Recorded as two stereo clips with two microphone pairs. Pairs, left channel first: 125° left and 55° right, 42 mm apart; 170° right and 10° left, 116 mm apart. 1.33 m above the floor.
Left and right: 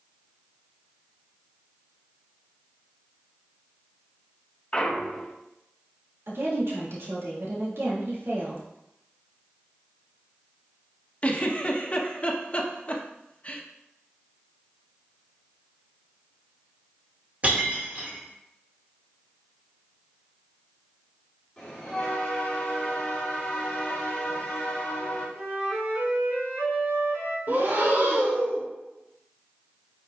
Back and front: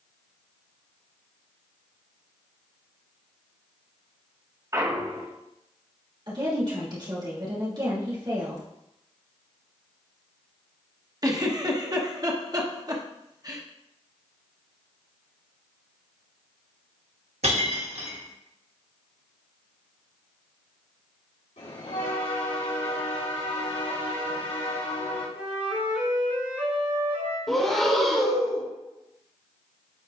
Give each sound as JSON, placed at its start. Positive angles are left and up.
{"t": 4.7, "sound": "a clunk", "azimuth_deg": 65, "distance_m": 0.8}
{"t": 6.3, "sound": "a woman speaking", "azimuth_deg": -40, "distance_m": 2.5}
{"t": 11.2, "sound": "a giggle", "azimuth_deg": 65, "distance_m": 0.9}
{"t": 17.4, "sound": "breaking glass", "azimuth_deg": -5, "distance_m": 1.9}
{"t": 21.6, "sound": "a bell", "azimuth_deg": -165, "distance_m": 2.5}
{"t": 25.4, "sound": "a flute", "azimuth_deg": -60, "distance_m": 2.5}
{"t": 27.5, "sound": "breathing", "azimuth_deg": -85, "distance_m": 2.0}